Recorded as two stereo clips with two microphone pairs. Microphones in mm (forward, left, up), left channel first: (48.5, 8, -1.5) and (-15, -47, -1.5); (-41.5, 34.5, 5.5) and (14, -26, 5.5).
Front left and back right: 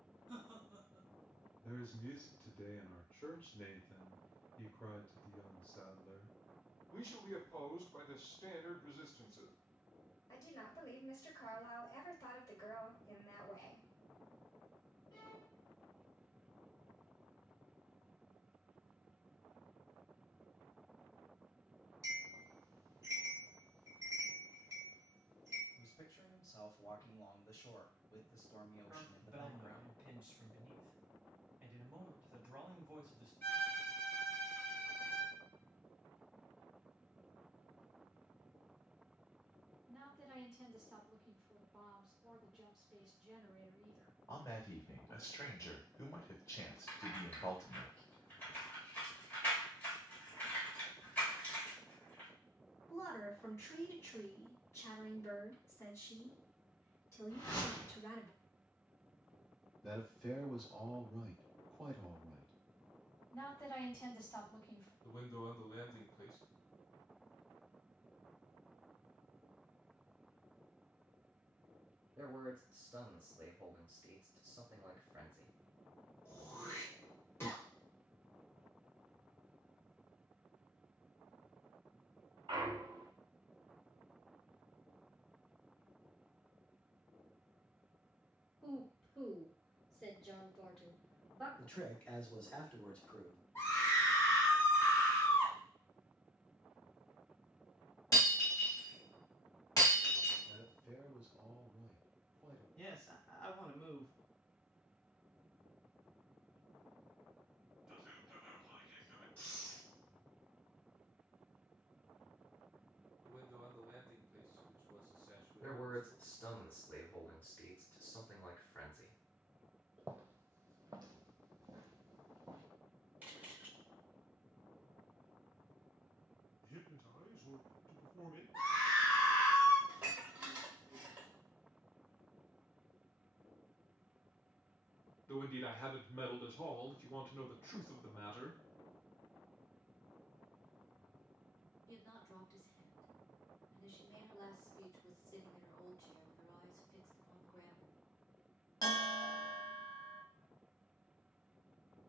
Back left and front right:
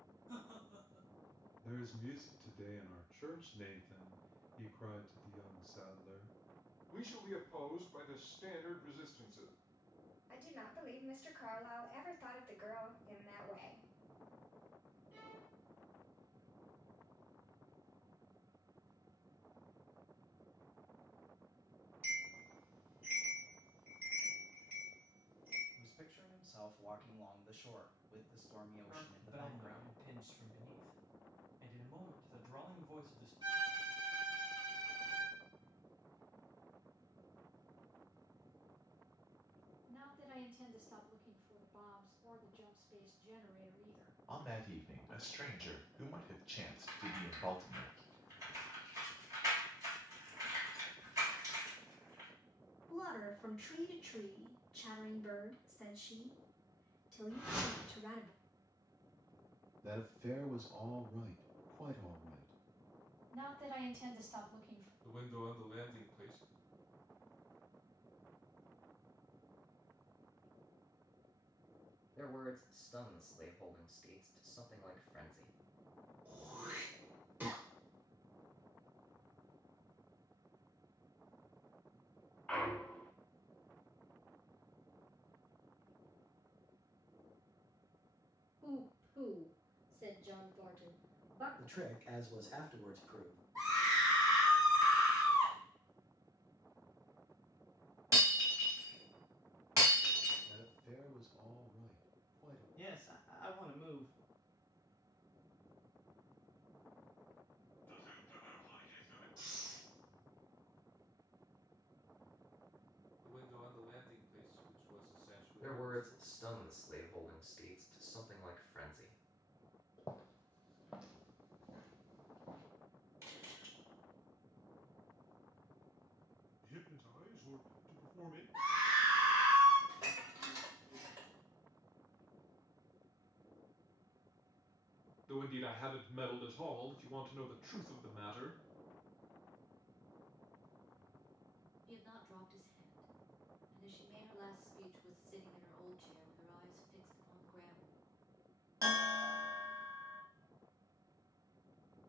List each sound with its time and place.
0.3 s laughter: 65° right, 1.6 m
1.6 s a man speaking: 65° left, 0.8 m
6.9 s a man speaking: 40° left, 1.5 m
10.3 s a woman speaking: 15° left, 1.5 m
15.1 s a violin: 20° left, 1.1 m
22.0 s a bell: 105° right, 0.7 m
25.8 s a man speaking: 20° left, 1.6 m
28.9 s a man speaking: 70° right, 1.4 m
33.4 s a violin: 25° right, 1.1 m
39.9 s a woman speaking: 70° right, 0.8 m
44.3 s a man speaking: 40° left, 0.9 m
46.9 s keys jangling: 20° right, 1.1 m
52.9 s a woman speaking: 45° left, 1.6 m
57.3 s a whoosh: 15° left, 1.9 m
59.8 s a man speaking: 50° right, 1.1 m
63.3 s a woman speaking: 15° right, 1.9 m
65.0 s a man speaking: 45° left, 1.6 m
72.2 s a man speaking: 155° right, 0.8 m
76.2 s throat clearing: 5° left, 1.0 m
82.5 s a clunk: 150° right, 0.5 m
88.6 s a woman speaking: 45° right, 1.4 m
91.6 s a man speaking: 20° right, 1.0 m
93.5 s a scream: 20° right, 1.9 m
98.1 s breaking glass: straight ahead, 1.3 m
100.5 s a man speaking: 120° right, 0.9 m
102.8 s a man speaking: 100° left, 0.9 m
107.9 s whispering: 145° left, 0.9 m
109.4 s breathing: 35° right, 1.1 m
113.2 s a man speaking: straight behind, 1.4 m
115.6 s a man speaking: 70° left, 1.2 m
120.0 s footsteps: 150° left, 0.6 m; by 122.6 s 85° right, 1.3 m
123.2 s a camera shutter: 80° right, 0.7 m
126.6 s a man speaking: 5° right, 1.5 m
128.5 s a scream: 15° left, 1.6 m
129.9 s dishes clattering: 70° right, 1.1 m
135.3 s a man speaking: 20° left, 0.9 m
141.9 s a woman speaking: 40° left, 1.5 m
148.8 s a bell: straight ahead, 0.6 m